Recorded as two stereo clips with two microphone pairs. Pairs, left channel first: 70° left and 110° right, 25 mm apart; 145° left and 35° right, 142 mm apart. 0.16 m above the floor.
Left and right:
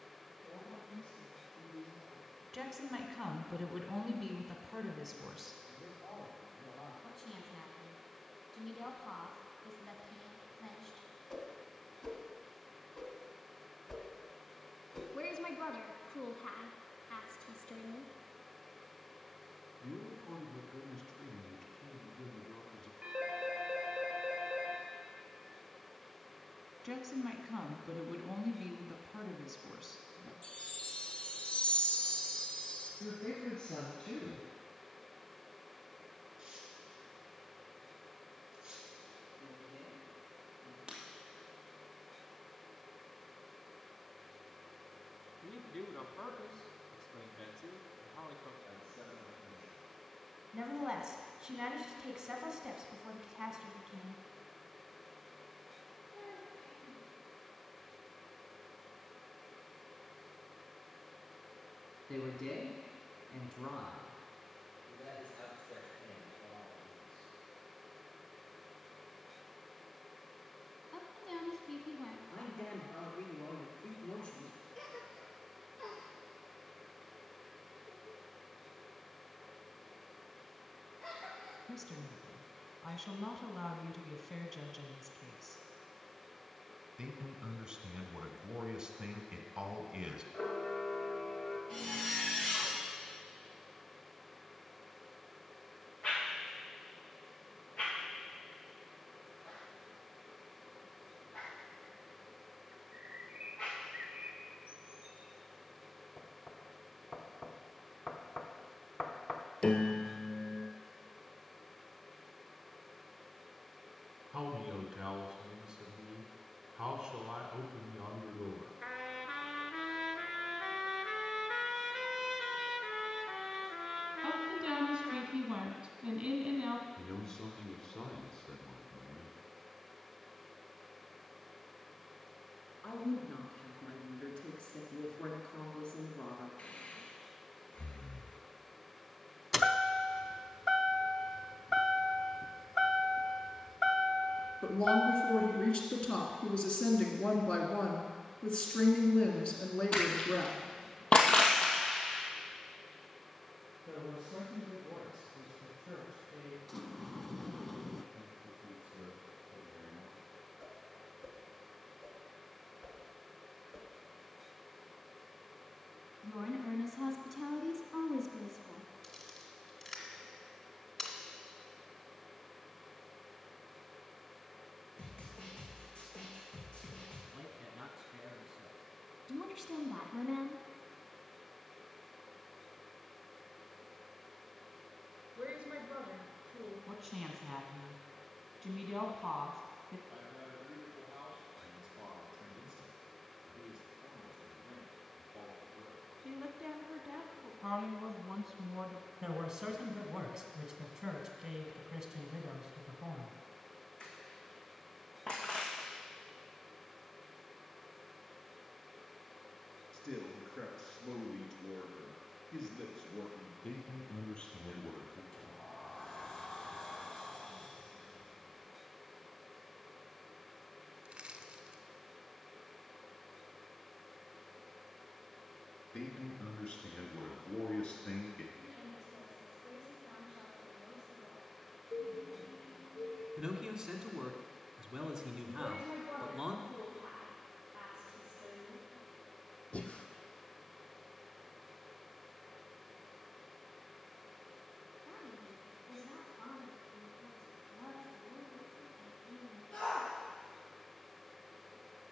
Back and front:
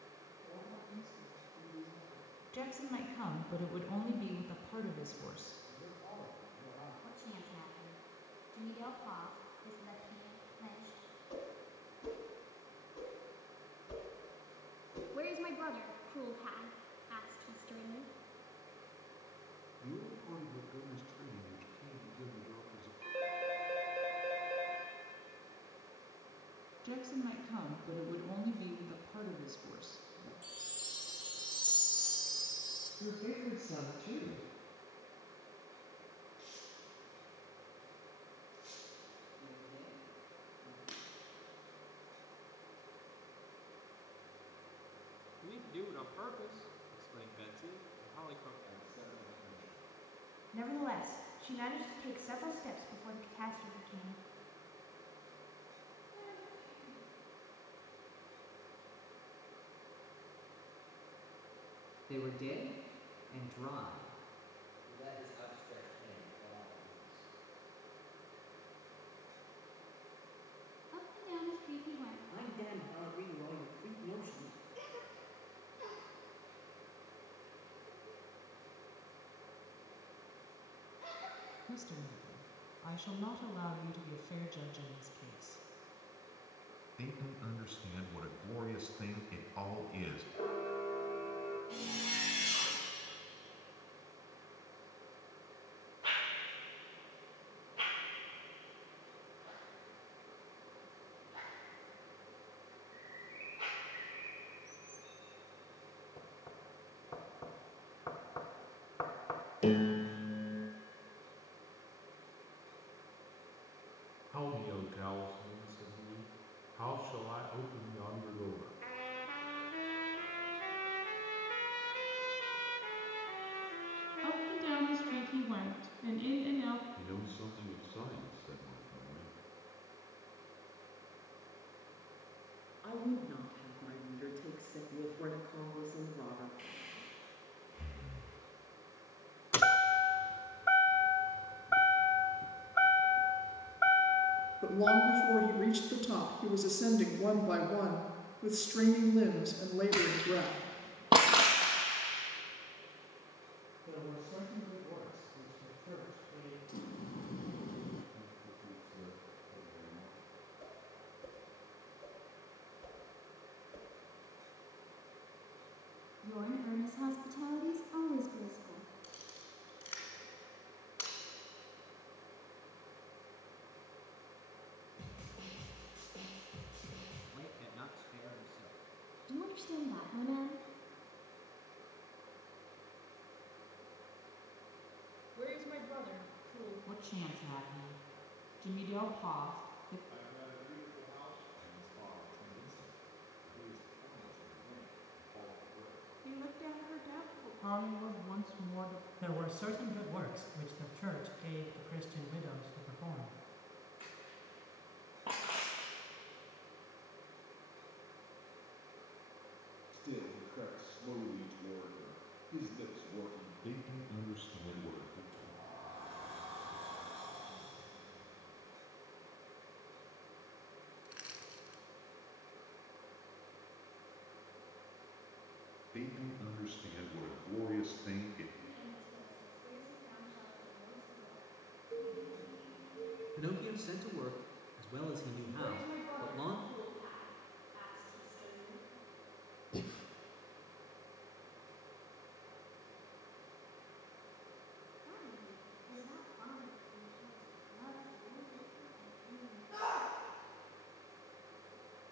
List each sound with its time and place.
0.4 s a woman speaking: 40° left, 3.5 m; by 2.4 s 65° left, 4.5 m
2.5 s a woman speaking: 150° left, 1.0 m
5.7 s a man speaking: 75° left, 4 m
7.0 s a woman speaking: 135° left, 1.4 m
11.3 s a whoosh: 115° left, 1.8 m
15.1 s a woman speaking: 40° left, 1.2 m
19.8 s a man speaking: 55° left, 1.5 m
23.0 s a phone ringing: 70° right, 2.5 m
26.8 s a woman speaking: 20° right, 1.2 m
30.4 s a chime: 95° left, 1.1 m
33.0 s a woman speaking: 110° left, 2 m
36.4 s tearing paper: 50° right, 3 m
39.4 s a man speaking: 10° right, 2.5 m
40.9 s breaking glass: 45° right, 2 m
45.4 s a man speaking: 60° left, 1.0 m
48.6 s a man speaking: straight ahead, 5 m
50.5 s a woman speaking: 100° right, 1.5 m
56.1 s a child speaking: 80° left, 4.5 m
62.1 s a man speaking: 70° left, 1.5 m
64.9 s a man speaking: 55° left, 5.5 m
70.9 s a woman speaking: 10° left, 1.0 m
72.3 s a man speaking: 70° left, 3 m
74.8 s a gasp: 10° right, 1.9 m
81.7 s a woman speaking: 140° left, 1.1 m
87.0 s a man speaking: 110° right, 1.2 m
90.3 s a camera shutter: 100° left, 2 m
91.7 s a zipper: 15° left, 4 m
96.0 s a whoosh: 25° left, 3.5 m
102.7 s a bird: 90° right, 1.4 m
106.2 s knocking: 115° left, 0.9 m
109.6 s a piano: 110° left, 1.1 m
114.3 s a man speaking: 85° right, 1.3 m
118.8 s a trumpet: 35° right, 0.8 m
124.2 s a woman speaking: 95° right, 1.8 m
127.0 s a man speaking: 85° left, 1.8 m
132.8 s a woman speaking: 70° left, 1.9 m
136.6 s breathing: 55° left, 1.0 m
139.5 s a chime: 155° left, 0.6 m
144.6 s a woman speaking: 60° left, 2 m
149.9 s crushing: 20° left, 2 m
153.9 s a man speaking: 10° right, 3 m
156.7 s a sliding door: 145° left, 0.9 m
158.1 s a man speaking: 70° right, 4 m
160.6 s a whoosh: 5° right, 2 m
166.2 s a woman speaking: 10° right, 1.3 m
169.0 s a camera shutter: 110° left, 1.7 m
175.0 s a snare drum: 25° left, 2.5 m
177.3 s a man speaking: 130° right, 1.4 m
179.3 s a woman speaking: 15° right, 1.3 m
185.4 s a woman speaking: 80° right, 1.9 m
186.9 s a woman speaking: 145° left, 1.6 m
190.1 s a man speaking: 45° right, 6 m
191.6 s a man speaking: 40° right, 3 m
196.2 s a woman speaking: 65° right, 1.0 m
197.6 s a woman speaking: 165° left, 1.2 m
199.2 s a man speaking: 105° right, 1.5 m
204.0 s crushing: 20° left, 3 m
209.9 s a man speaking: straight ahead, 2.5 m
213.6 s a man speaking: 110° left, 3.5 m
215.3 s a sliding door: 10° left, 1.7 m
221.1 s crushing: 115° right, 0.7 m
225.9 s a man speaking: 45° left, 2.5 m
228.6 s a woman speaking: 45° right, 5 m
231.9 s a bird: 50° left, 2.5 m
233.4 s a man speaking: 55° right, 1.5 m
235.6 s a woman speaking: 40° right, 6 m
239.7 s breathing: 95° left, 1.0 m
245.1 s a woman speaking: 20° left, 1.5 m
249.7 s a shout: 70° left, 5 m